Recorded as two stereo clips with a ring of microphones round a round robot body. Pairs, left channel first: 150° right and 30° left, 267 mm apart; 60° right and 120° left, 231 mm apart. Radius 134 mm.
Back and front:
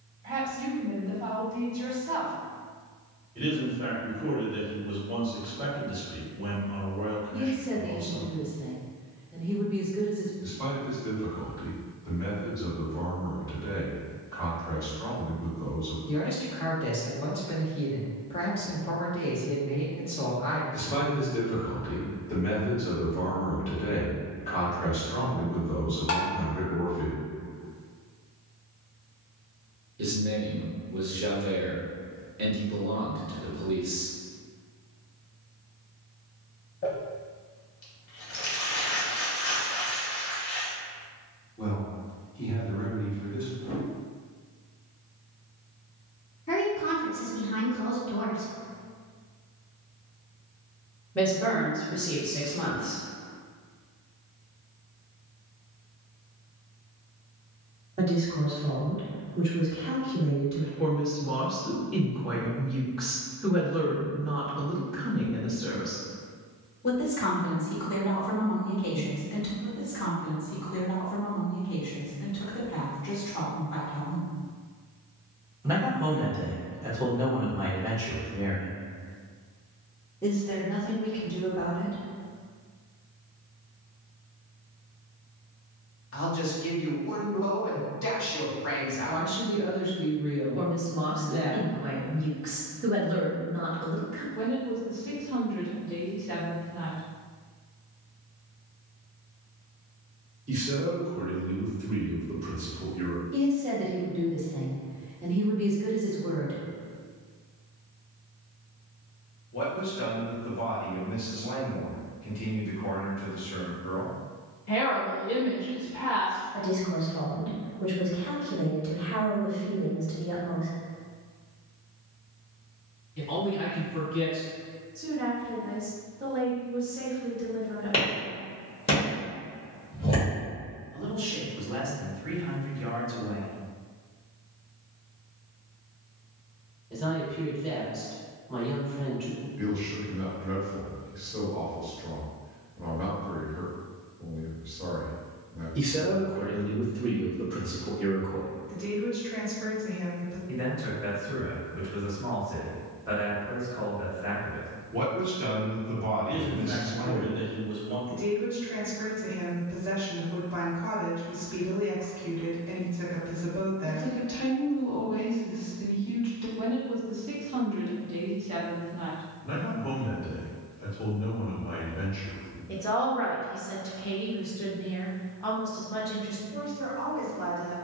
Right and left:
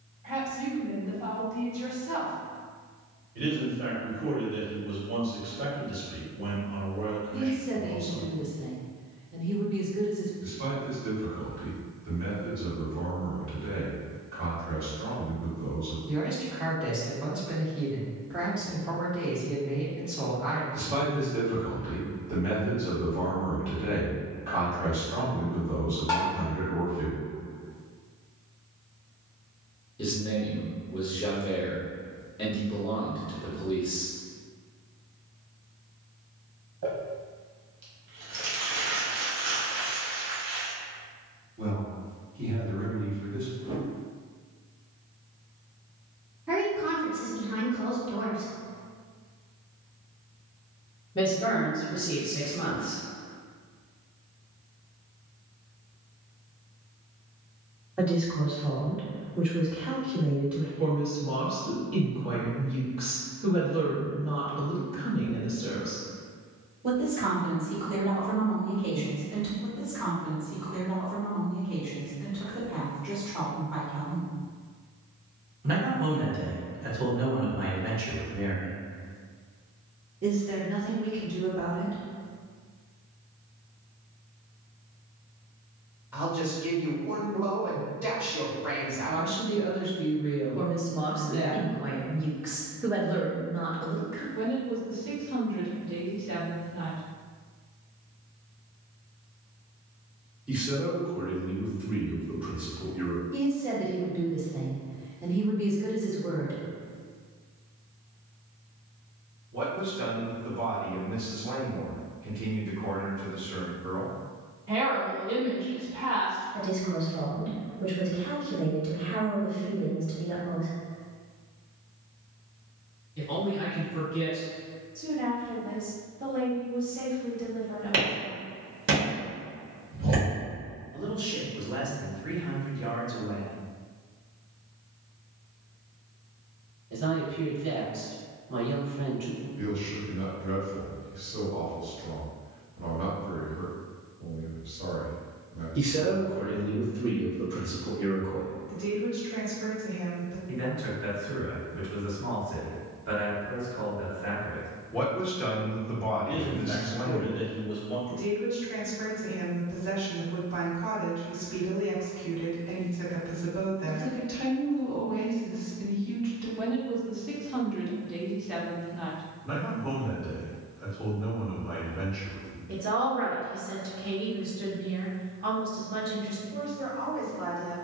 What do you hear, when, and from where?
0.2 s a woman speaking: 75° left, 1.5 m
3.4 s a man speaking: 85° left, 1.9 m
7.3 s a woman speaking: 115° left, 1.3 m
10.4 s a man speaking: 135° left, 1.9 m
16.1 s a man speaking: 160° right, 0.9 m
20.7 s a man speaking: 165° left, 1.1 m
26.1 s tapping: 135° right, 0.5 m
30.0 s a man speaking: straight ahead, 1.1 m
36.8 s crumpling: 155° left, 0.9 m
41.6 s a man speaking: 150° left, 1.4 m
43.6 s a whoosh: 160° left, 1.4 m
46.5 s a woman speaking: 165° right, 1.2 m
51.1 s a woman speaking: 80° right, 1.2 m
58.0 s a woman speaking: 45° left, 1.2 m
60.8 s a woman speaking: 125° left, 1.3 m
66.8 s a woman speaking: 165° left, 1.3 m
69.6 s a woman speaking: 160° right, 0.9 m
75.6 s a man speaking: 100° left, 1.2 m
80.2 s a woman speaking: 135° left, 1.0 m
86.1 s a man speaking: 160° right, 1.2 m
89.1 s a woman speaking: 140° left, 2.0 m
90.5 s a woman speaking: 55° left, 0.8 m
94.3 s a woman speaking: 135° left, 2.0 m
100.5 s a man speaking: 40° left, 1.1 m
103.3 s a woman speaking: 55° left, 0.9 m
109.5 s a man speaking: 160° left, 1.4 m
114.7 s a woman speaking: straight behind, 1.6 m
116.5 s a woman speaking: 95° left, 1.8 m
123.2 s a man speaking: 115° right, 1.5 m
125.0 s a woman speaking: 95° left, 1.3 m
127.9 s a clap: 145° left, 1.4 m
130.9 s a man speaking: 55° left, 1.0 m
136.9 s a woman speaking: 120° left, 2.0 m
139.6 s a man speaking: 105° left, 1.5 m
145.8 s a man speaking: 125° left, 1.0 m
148.7 s a woman speaking: 125° left, 1.7 m
150.5 s a man speaking: 105° left, 1.9 m
154.9 s a man speaking: 20° left, 0.9 m
156.2 s a man speaking: 10° right, 1.2 m
158.1 s a woman speaking: 110° left, 2.0 m
163.8 s a woman speaking: 150° left, 1.1 m
166.6 s a woman speaking: 35° left, 0.7 m
169.4 s a man speaking: 150° right, 1.0 m
172.7 s a woman speaking: 140° left, 0.9 m
176.5 s a woman speaking: 90° left, 1.6 m